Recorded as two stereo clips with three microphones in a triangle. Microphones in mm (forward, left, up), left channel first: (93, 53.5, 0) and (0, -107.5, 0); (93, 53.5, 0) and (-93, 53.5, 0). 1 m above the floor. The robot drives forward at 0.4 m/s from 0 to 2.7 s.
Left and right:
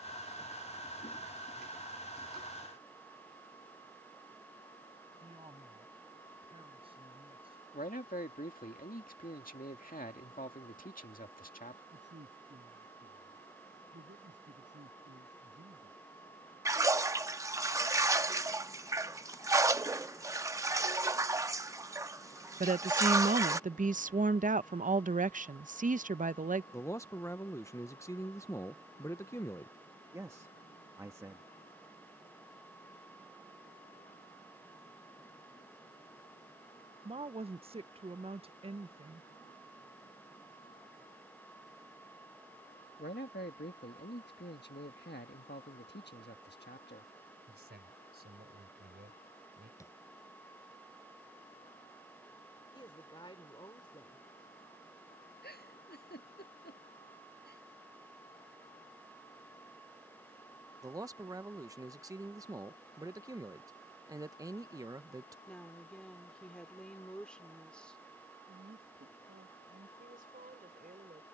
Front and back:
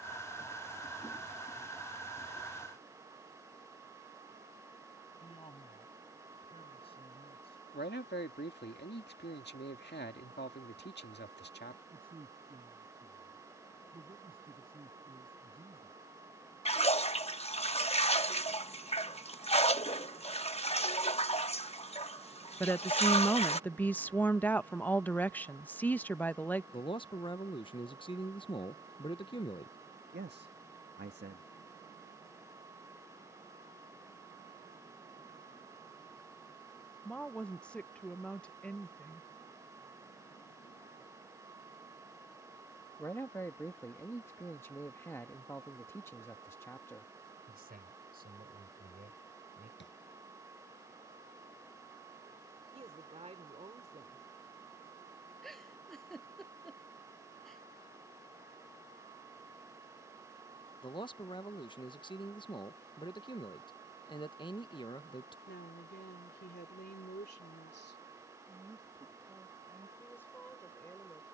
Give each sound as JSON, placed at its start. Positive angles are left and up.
{"t": 5.2, "sound": "a man speaking", "azimuth_deg": -60}
{"t": 7.7, "sound": "a man speaking", "azimuth_deg": 20}
{"t": 11.9, "sound": "a man speaking", "azimuth_deg": -120}
{"t": 16.6, "sound": "a splash", "azimuth_deg": -50}
{"t": 22.6, "sound": "a woman speaking", "azimuth_deg": -80}
{"t": 26.7, "sound": "a man speaking", "azimuth_deg": 5}
{"t": 30.1, "sound": "a man speaking", "azimuth_deg": 170}
{"t": 37.0, "sound": "a woman speaking", "azimuth_deg": -80}
{"t": 43.0, "sound": "a man speaking", "azimuth_deg": 75}
{"t": 47.5, "sound": "a man speaking", "azimuth_deg": -145}
{"t": 49.8, "sound": "tapping", "azimuth_deg": -15}
{"t": 52.7, "sound": "a woman speaking", "azimuth_deg": 125}
{"t": 55.4, "sound": "a giggle", "azimuth_deg": 90}
{"t": 60.8, "sound": "a man speaking", "azimuth_deg": -55}
{"t": 65.5, "sound": "a woman speaking", "azimuth_deg": -25}
{"t": 68.5, "sound": "a man speaking", "azimuth_deg": -105}
{"t": 70.0, "sound": "a woman speaking", "azimuth_deg": -80}